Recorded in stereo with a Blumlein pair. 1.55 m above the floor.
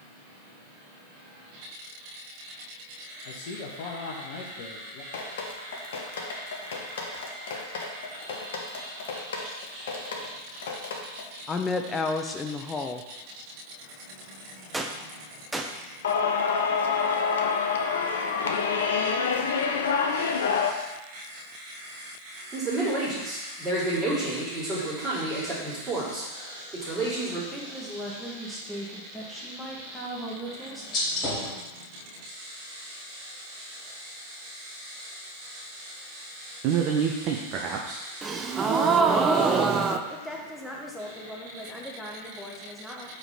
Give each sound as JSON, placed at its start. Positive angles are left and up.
{"t": 3.2, "sound": "a man speaking", "azimuth_deg": 50, "distance_m": 1.2}
{"t": 5.1, "sound": "dripping", "azimuth_deg": 60, "distance_m": 1.0}
{"t": 11.5, "sound": "a woman speaking", "azimuth_deg": 20, "distance_m": 0.6}
{"t": 14.7, "sound": "a gunshot", "azimuth_deg": -5, "distance_m": 0.6}
{"t": 16.0, "sound": "singing", "azimuth_deg": 60, "distance_m": 0.6}
{"t": 22.5, "sound": "a man speaking", "azimuth_deg": -15, "distance_m": 3.5}
{"t": 27.5, "sound": "a woman speaking", "azimuth_deg": -5, "distance_m": 2.0}
{"t": 30.9, "sound": "a gunshot", "azimuth_deg": 30, "distance_m": 2.5}
{"t": 36.6, "sound": "a man speaking", "azimuth_deg": -40, "distance_m": 0.7}
{"t": 38.2, "sound": "a gasp", "azimuth_deg": -20, "distance_m": 0.6}
{"t": 40.1, "sound": "a woman speaking", "azimuth_deg": 5, "distance_m": 1.4}